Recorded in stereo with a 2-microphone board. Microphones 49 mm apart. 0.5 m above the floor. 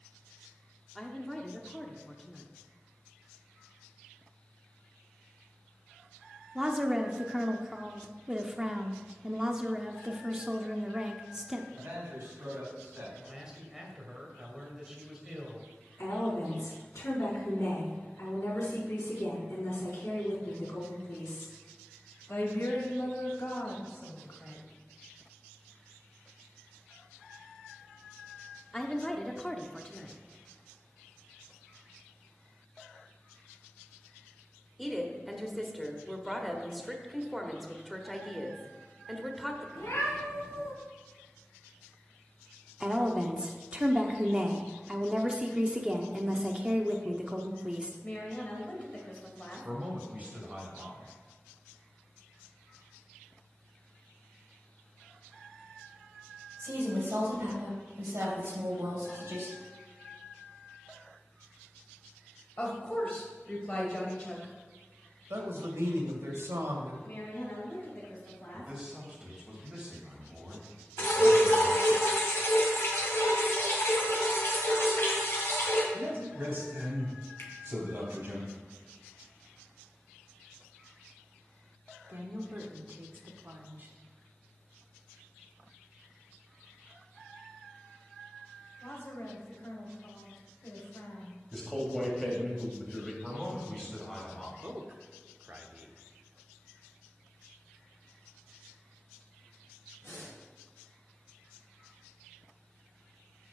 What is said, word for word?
I have invited a party for tonight. Lazarev, the colonel called with a frown, and Lazarev, the first soldier in the rank, stepped. Evantra strode up the steps. When asking after her, I learned that she was ill. At all events, turn back who may. I will never see Greece again unless I carry with me the golden fleece. Thy bearded mother of God, someone cried. I have invited a party for tonight. Edith and her sister were brought up in strict conformance with church ideas, and were taught that... At all events, turn back who may. I will never see Greece again unless I carry with me the golden fleece. Mariana looked at the crystal flask. For a moment we stood eye to eye. Seasoned with salt and pepper, and served with small boiled sausages. Of course, replied Johnny Chuck. That was the meaning of their song. Mariana looked at the crystal flask. This substance was missing on board. Let it rest then, said the Doctor General. Daniel Burton takes the plunge. Lazarev, the colonel called with a frown. His cold white head wrinkled with dreary. For a moment we stood eye to eye. Look, cried he.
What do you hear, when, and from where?
0.9 s a woman speaking: 10° left (ahead or behind), 0.8 m
6.5 s a woman speaking: 10° right (ahead or behind), 0.7 m
11.7 s a man speaking: 55° right (ahead or behind), 4 m
13.2 s a man speaking: 15° right (ahead or behind), 2.5 m
16.0 s a woman speaking: 75° left (ahead or behind), 4 m
22.3 s a woman speaking: 55° left (ahead or behind), 2 m
28.7 s a woman speaking: 20° left (ahead or behind), 0.9 m
34.8 s a woman speaking: centre (ahead or behind), 1.3 m
39.8 s a cat meowing: 85° left, 3.5 m
42.8 s a woman speaking: 20° right (ahead or behind), 0.8 m
48.0 s a woman speaking: 30° left (ahead or behind), 2.5 m
49.6 s a man speaking: 25° right (ahead or behind), 2.5 m
56.6 s a woman speaking: 60° right (ahead or behind), 3 m
62.6 s a woman speaking: 25° left (ahead or behind), 2 m
65.3 s a man speaking: 65° right (ahead or behind), 1.9 m
67.0 s a woman speaking: 65° left (ahead or behind), 2.5 m
68.5 s a man speaking: 20° right (ahead or behind), 3 m
71.0 s dripping: 55° left (ahead or behind), 3 m
75.9 s a man speaking: 45° right (ahead or behind), 3.5 m
77.4 s a finger snap: 60° left (ahead or behind), 2.5 m
82.1 s a woman speaking: 45° right (ahead or behind), 1.2 m
88.8 s a woman speaking: 70° left (ahead or behind), 2.5 m
91.5 s a man speaking: 5° left (ahead or behind), 2.5 m
93.2 s a man speaking: 15° left (ahead or behind), 3 m
94.6 s a man speaking: 30° right (ahead or behind), 1.1 m
100.0 s breathing: 60° left (ahead or behind), 4 m